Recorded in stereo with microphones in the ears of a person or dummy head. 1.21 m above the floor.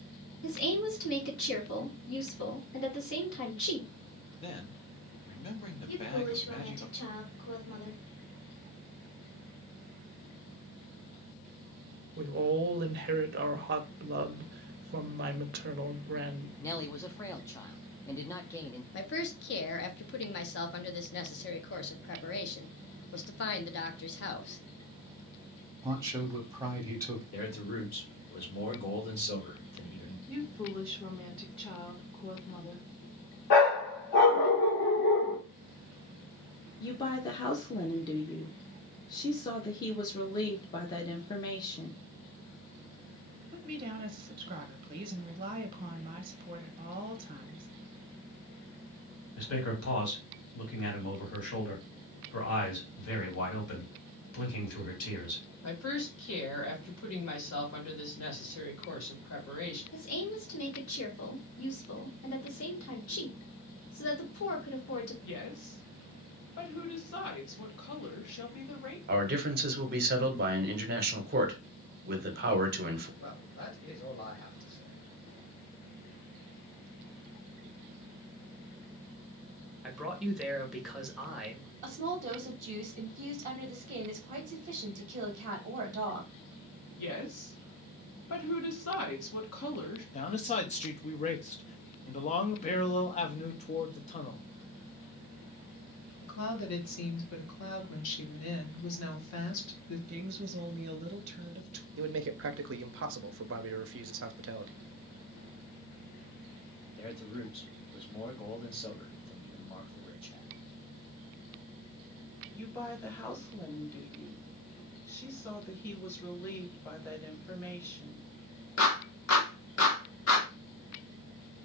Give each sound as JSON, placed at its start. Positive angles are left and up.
{"t": 0.4, "sound": "a woman speaking", "side_deg": 65, "distance_m": 1.3}
{"t": 4.4, "sound": "a man speaking", "side_deg": 25, "distance_m": 0.6}
{"t": 5.9, "sound": "a woman speaking", "side_deg": 75, "distance_m": 1.6}
{"t": 12.2, "sound": "a woman speaking", "side_deg": -45, "distance_m": 0.6}
{"t": 16.6, "sound": "a man speaking", "side_deg": 15, "distance_m": 0.5}
{"t": 18.9, "sound": "a woman speaking", "side_deg": 55, "distance_m": 0.7}
{"t": 25.8, "sound": "a man speaking", "side_deg": -15, "distance_m": 0.9}
{"t": 27.3, "sound": "a man speaking", "side_deg": 45, "distance_m": 1.4}
{"t": 30.3, "sound": "a woman speaking", "side_deg": 20, "distance_m": 0.9}
{"t": 33.5, "sound": "a dog barking", "side_deg": 60, "distance_m": 1.4}
{"t": 36.8, "sound": "a woman speaking", "side_deg": 25, "distance_m": 0.5}
{"t": 43.5, "sound": "a woman speaking", "side_deg": -25, "distance_m": 0.6}
{"t": 49.4, "sound": "a man speaking", "side_deg": 80, "distance_m": 1.7}
{"t": 55.6, "sound": "a woman speaking", "side_deg": 85, "distance_m": 1.7}
{"t": 59.9, "sound": "a woman speaking", "side_deg": 85, "distance_m": 1.4}
{"t": 65.2, "sound": "a woman speaking", "side_deg": 65, "distance_m": 1.2}
{"t": 69.1, "sound": "a man speaking", "side_deg": -45, "distance_m": 0.9}
{"t": 73.2, "sound": "a man speaking", "side_deg": 65, "distance_m": 1.5}
{"t": 79.8, "sound": "a man speaking", "side_deg": 0, "distance_m": 0.7}
{"t": 81.8, "sound": "a woman speaking", "side_deg": -45, "distance_m": 0.8}
{"t": 87.0, "sound": "a woman speaking", "side_deg": 80, "distance_m": 1.2}
{"t": 90.1, "sound": "a man speaking", "side_deg": 30, "distance_m": 0.6}
{"t": 96.2, "sound": "a woman speaking", "side_deg": 70, "distance_m": 1.1}
{"t": 100.1, "sound": "a woman speaking", "side_deg": -35, "distance_m": 0.6}
{"t": 102.0, "sound": "a man speaking", "side_deg": -65, "distance_m": 0.5}
{"t": 107.0, "sound": "a man speaking", "side_deg": 20, "distance_m": 1.2}
{"t": 112.5, "sound": "a woman speaking", "side_deg": 15, "distance_m": 1.1}
{"t": 118.8, "sound": "a clap", "side_deg": 85, "distance_m": 1.3}